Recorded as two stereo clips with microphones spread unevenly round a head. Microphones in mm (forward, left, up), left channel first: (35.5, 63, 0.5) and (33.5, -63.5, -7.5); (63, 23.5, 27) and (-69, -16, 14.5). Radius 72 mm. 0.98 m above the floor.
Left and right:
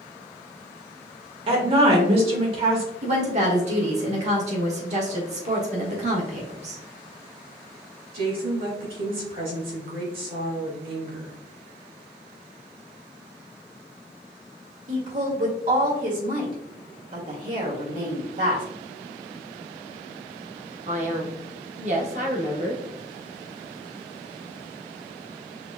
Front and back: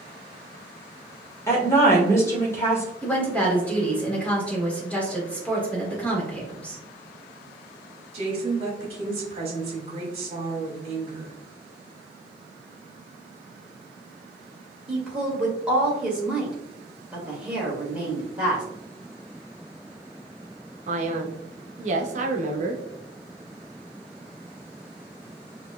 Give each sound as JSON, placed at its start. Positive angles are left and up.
{"t": 1.5, "sound": "a woman speaking", "azimuth_deg": -55, "distance_m": 1.6}
{"t": 3.0, "sound": "a woman speaking", "azimuth_deg": -65, "distance_m": 1.7}
{"t": 8.1, "sound": "a woman speaking", "azimuth_deg": -115, "distance_m": 2.5}
{"t": 14.9, "sound": "a woman speaking", "azimuth_deg": -85, "distance_m": 1.8}
{"t": 20.9, "sound": "a man speaking", "azimuth_deg": -130, "distance_m": 0.9}